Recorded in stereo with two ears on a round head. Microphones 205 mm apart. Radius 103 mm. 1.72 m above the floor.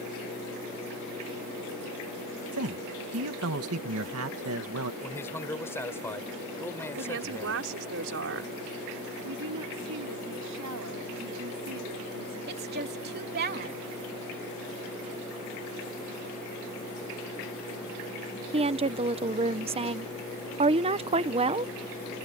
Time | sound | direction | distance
2.5 | a man speaking | 70° right (ahead or behind) | ?
5.0 | a man speaking | 10° left (ahead or behind) | ?
7.0 | a woman speaking | 60° right (ahead or behind) | ?
9.2 | a woman speaking | 90° right | ?
12.5 | a woman speaking | 45° right (ahead or behind) | ?
18.5 | a woman speaking | 25° right (ahead or behind) | ?